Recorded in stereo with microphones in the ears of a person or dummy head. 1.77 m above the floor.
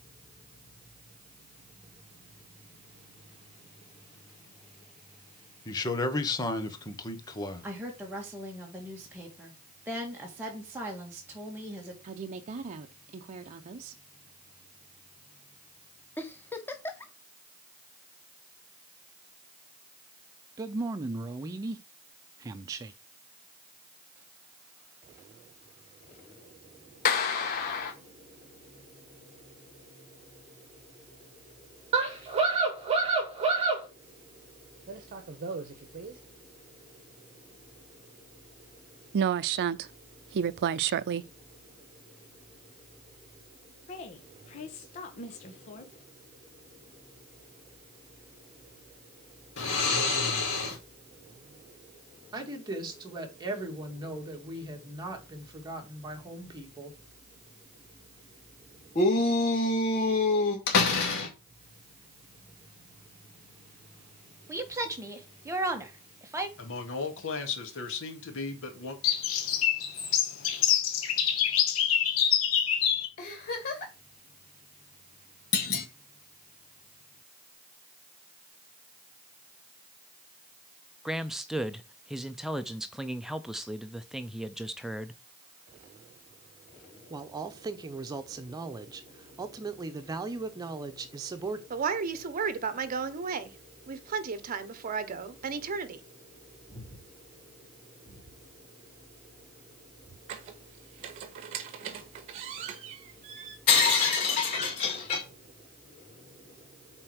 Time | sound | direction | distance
5.7 | a man speaking | 20° left (ahead or behind) | 1.5 m
7.6 | a woman speaking | 15° right (ahead or behind) | 2.0 m
12.0 | a woman speaking | 45° right (ahead or behind) | 0.9 m
16.2 | a giggle | 20° left (ahead or behind) | 1.0 m
20.6 | a man speaking | 15° right (ahead or behind) | 0.6 m
27.1 | a clap | 50° left (ahead or behind) | 1.7 m
31.9 | a scream | 35° right (ahead or behind) | 2 m
34.9 | a man speaking | 55° right (ahead or behind) | 1.2 m
39.1 | a woman speaking | 55° right (ahead or behind) | 0.5 m
43.9 | a woman speaking | 40° left (ahead or behind) | 1.0 m
49.6 | snoring | 75° left (ahead or behind) | 3 m
52.3 | a woman speaking | 25° right (ahead or behind) | 2.5 m
59.0 | a shout | 35° left (ahead or behind) | 1.9 m
60.7 | a door slam | 65° left (ahead or behind) | 2.5 m
64.5 | a woman speaking | 20° right (ahead or behind) | 1.6 m
66.6 | a man speaking | 75° left (ahead or behind) | 2.5 m
69.0 | a bird | 85° left | 1.4 m
73.2 | a giggle | 55° left (ahead or behind) | 2.5 m
75.5 | a clunk | 50° left (ahead or behind) | 1.8 m
81.0 | a man speaking | 5° left (ahead or behind) | 0.5 m
87.1 | a man speaking | 15° right (ahead or behind) | 0.8 m
91.7 | a woman speaking | 50° right (ahead or behind) | 1.3 m
96.7 | breathing | 45° left (ahead or behind) | 3 m
100.3 | a squeak | 35° right (ahead or behind) | 1.1 m
103.7 | breaking glass | 40° left (ahead or behind) | 1.9 m